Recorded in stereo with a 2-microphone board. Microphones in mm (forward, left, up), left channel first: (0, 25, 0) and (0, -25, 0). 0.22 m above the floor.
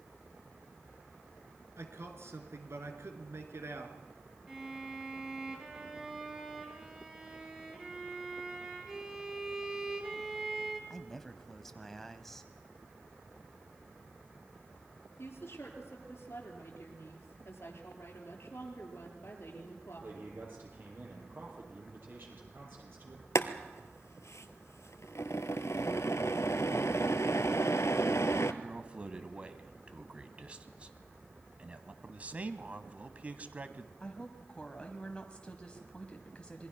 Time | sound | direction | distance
1.8 | a man speaking | 65° right (ahead or behind) | 3 m
4.5 | a violin | 15° right (ahead or behind) | 3.5 m
10.9 | a man speaking | 5° left (ahead or behind) | 1.0 m
15.2 | a woman speaking | 55° left (ahead or behind) | 5 m
20.0 | a man speaking | 45° right (ahead or behind) | 7 m
23.4 | boiling | 85° left | 1.1 m
28.6 | a man speaking | 25° right (ahead or behind) | 1.5 m
32.0 | a man speaking | 30° right (ahead or behind) | 1.1 m
34.0 | a woman speaking | 20° left (ahead or behind) | 1.6 m